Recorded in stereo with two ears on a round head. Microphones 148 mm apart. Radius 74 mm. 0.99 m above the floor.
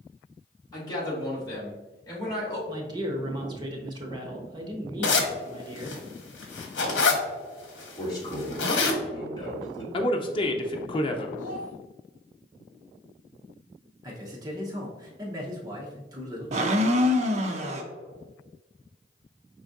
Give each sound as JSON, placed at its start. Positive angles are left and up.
{"t": 0.7, "sound": "a man speaking", "side_deg": 25, "distance_m": 2.0}
{"t": 2.7, "sound": "a man speaking", "side_deg": -25, "distance_m": 0.8}
{"t": 5.0, "sound": "a zipper", "side_deg": 75, "distance_m": 1.1}
{"t": 8.0, "sound": "a man speaking", "side_deg": 25, "distance_m": 1.9}
{"t": 9.9, "sound": "a man speaking", "side_deg": 30, "distance_m": 0.6}
{"t": 11.4, "sound": "a child speaking", "side_deg": -50, "distance_m": 0.9}
{"t": 14.0, "sound": "a man speaking", "side_deg": -25, "distance_m": 0.7}
{"t": 16.5, "sound": "a blender", "side_deg": -40, "distance_m": 0.6}